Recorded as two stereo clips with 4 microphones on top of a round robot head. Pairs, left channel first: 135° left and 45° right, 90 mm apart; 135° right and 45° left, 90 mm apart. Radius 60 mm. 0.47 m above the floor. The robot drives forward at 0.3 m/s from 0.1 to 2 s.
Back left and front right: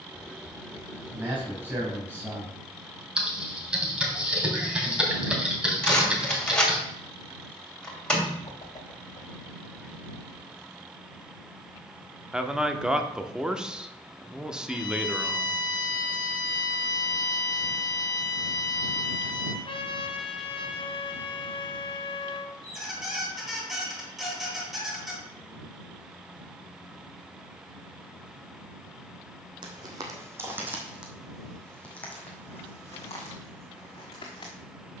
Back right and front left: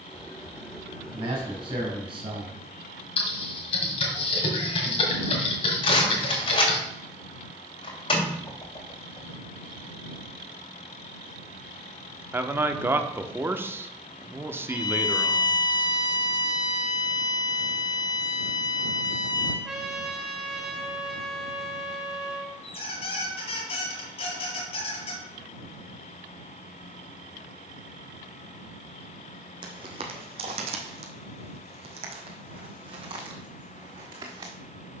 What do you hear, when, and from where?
1.1 s a man speaking: 20° left, 4 m; by 2.6 s 25° left, 3.5 m
3.2 s typing on a keyboard: 125° right, 2 m
5.8 s a rattle: 145° right, 3 m
8.5 s a whoosh: 175° left, 1.2 m
12.3 s a man speaking: 25° left, 0.9 m
14.7 s a violin: straight behind, 0.9 m
19.6 s a trumpet: 130° left, 1.4 m
22.6 s a squeak: 135° right, 2.5 m
29.6 s footsteps: 5° left, 1.6 m; by 34.5 s 85° left, 3 m